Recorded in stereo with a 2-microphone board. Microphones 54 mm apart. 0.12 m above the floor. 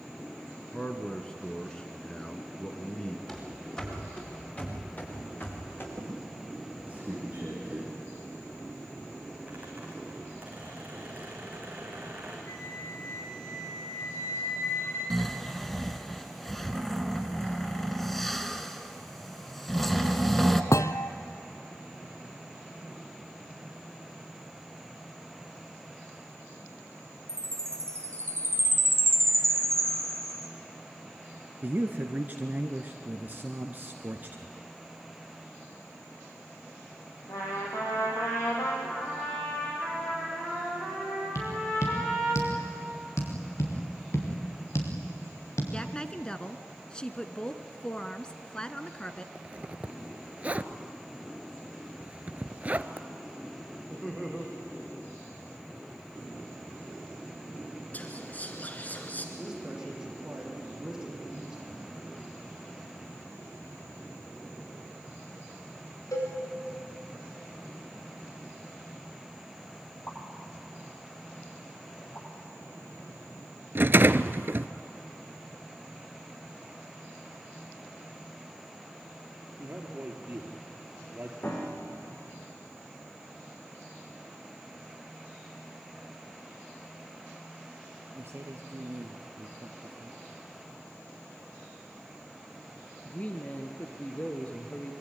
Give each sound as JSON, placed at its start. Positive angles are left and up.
{"t": 0.7, "sound": "a man speaking", "side_deg": 15, "distance_m": 1.8}
{"t": 3.3, "sound": "running footsteps", "side_deg": 15, "distance_m": 7.0}
{"t": 6.0, "sound": "a squeak", "side_deg": -30, "distance_m": 6.0}
{"t": 12.5, "sound": "a flute", "side_deg": 45, "distance_m": 9.0}
{"t": 15.1, "sound": "snoring", "side_deg": 5, "distance_m": 1.3}
{"t": 20.7, "sound": "a thud", "side_deg": 75, "distance_m": 0.7}
{"t": 27.3, "sound": "a chime", "side_deg": -55, "distance_m": 3.0}
{"t": 31.6, "sound": "a man speaking", "side_deg": -35, "distance_m": 1.4}
{"t": 37.3, "sound": "a trumpet", "side_deg": 75, "distance_m": 5.5}
{"t": 38.8, "sound": "a trumpet", "side_deg": 10, "distance_m": 10.0}
{"t": 41.4, "sound": "tapping", "side_deg": 60, "distance_m": 5.0}
{"t": 45.7, "sound": "a woman speaking", "side_deg": 15, "distance_m": 1.1}
{"t": 49.4, "sound": "a zipper", "side_deg": -25, "distance_m": 0.7}
{"t": 53.9, "sound": "laughter", "side_deg": 10, "distance_m": 4.5}
{"t": 57.9, "sound": "whispering", "side_deg": 30, "distance_m": 1.4}
{"t": 59.4, "sound": "a man speaking", "side_deg": -15, "distance_m": 7.0}
{"t": 66.1, "sound": "a cowbell", "side_deg": 80, "distance_m": 8.0}
{"t": 70.1, "sound": "a pop", "side_deg": 40, "distance_m": 8.0}
{"t": 73.8, "sound": "a rattle", "side_deg": -45, "distance_m": 0.6}
{"t": 79.6, "sound": "a man speaking", "side_deg": -35, "distance_m": 3.0}
{"t": 81.4, "sound": "a piano", "side_deg": 35, "distance_m": 4.5}
{"t": 88.2, "sound": "a man speaking", "side_deg": -50, "distance_m": 2.0}
{"t": 93.0, "sound": "a woman speaking", "side_deg": 25, "distance_m": 2.0}